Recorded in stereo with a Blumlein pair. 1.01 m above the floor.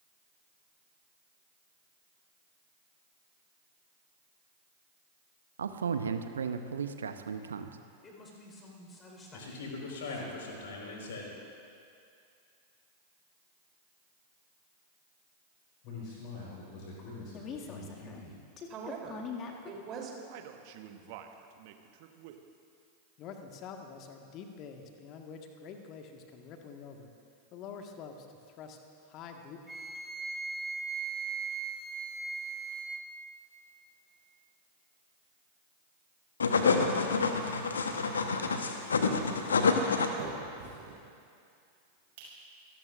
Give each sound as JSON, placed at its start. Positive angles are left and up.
{"t": 5.6, "sound": "a man speaking", "azimuth_deg": -70, "distance_m": 0.9}
{"t": 8.0, "sound": "a man speaking", "azimuth_deg": 20, "distance_m": 4.5}
{"t": 9.3, "sound": "a man speaking", "azimuth_deg": 60, "distance_m": 4.5}
{"t": 15.8, "sound": "a man speaking", "azimuth_deg": 40, "distance_m": 4.5}
{"t": 17.3, "sound": "a woman speaking", "azimuth_deg": 30, "distance_m": 2.0}
{"t": 18.7, "sound": "a woman speaking", "azimuth_deg": -30, "distance_m": 3.5}
{"t": 20.2, "sound": "a man speaking", "azimuth_deg": -45, "distance_m": 1.3}
{"t": 23.2, "sound": "a man speaking", "azimuth_deg": 35, "distance_m": 1.6}
{"t": 29.7, "sound": "a flute", "azimuth_deg": -5, "distance_m": 1.1}
{"t": 36.4, "sound": "writing", "azimuth_deg": 70, "distance_m": 1.1}
{"t": 40.2, "sound": "a finger snap", "azimuth_deg": -50, "distance_m": 6.5}